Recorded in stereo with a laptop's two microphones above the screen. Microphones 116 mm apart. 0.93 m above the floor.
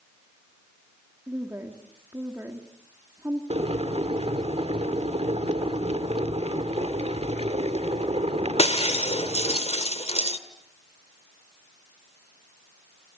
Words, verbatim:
Bluebird, bluebird, come.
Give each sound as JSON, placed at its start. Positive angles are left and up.
{"t": 1.3, "sound": "a woman speaking", "side_deg": -20, "distance_m": 1.9}
{"t": 3.5, "sound": "boiling", "side_deg": -65, "distance_m": 2.0}
{"t": 8.6, "sound": "breaking glass", "side_deg": 65, "distance_m": 1.7}